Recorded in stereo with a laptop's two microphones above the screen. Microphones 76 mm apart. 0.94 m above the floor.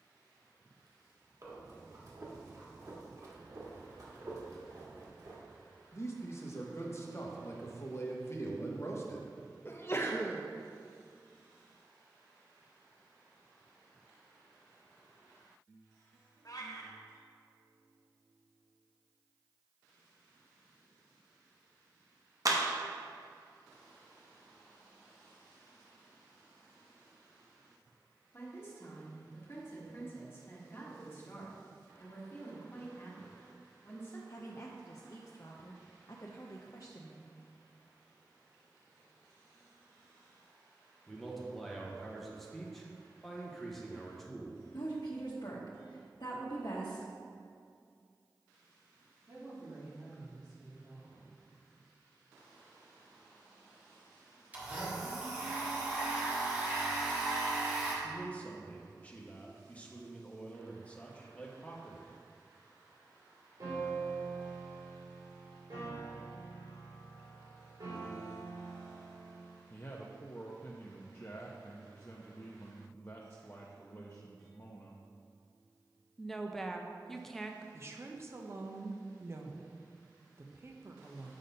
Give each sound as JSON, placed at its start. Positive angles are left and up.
{"t": 1.4, "sound": "breathing", "side_deg": -50, "distance_m": 1.6}
{"t": 5.9, "sound": "a man speaking", "side_deg": 40, "distance_m": 0.8}
{"t": 9.7, "sound": "a sneeze", "side_deg": 35, "distance_m": 0.7}
{"t": 16.4, "sound": "a cat meowing", "side_deg": 55, "distance_m": 0.7}
{"t": 22.4, "sound": "a clap", "side_deg": -50, "distance_m": 0.7}
{"t": 28.3, "sound": "a woman speaking", "side_deg": 35, "distance_m": 1.3}
{"t": 34.3, "sound": "a woman speaking", "side_deg": 45, "distance_m": 0.6}
{"t": 41.1, "sound": "a man speaking", "side_deg": 5, "distance_m": 0.9}
{"t": 44.7, "sound": "a woman speaking", "side_deg": 60, "distance_m": 0.9}
{"t": 49.3, "sound": "a woman speaking", "side_deg": -50, "distance_m": 1.8}
{"t": 54.5, "sound": "a blender", "side_deg": -20, "distance_m": 1.2}
{"t": 58.0, "sound": "a man speaking", "side_deg": 20, "distance_m": 0.7}
{"t": 63.6, "sound": "a piano", "side_deg": -70, "distance_m": 2.5}
{"t": 69.7, "sound": "a man speaking", "side_deg": 30, "distance_m": 0.6}
{"t": 76.2, "sound": "a woman speaking", "side_deg": 5, "distance_m": 0.6}
{"t": 77.7, "sound": "a woman speaking", "side_deg": -35, "distance_m": 0.6}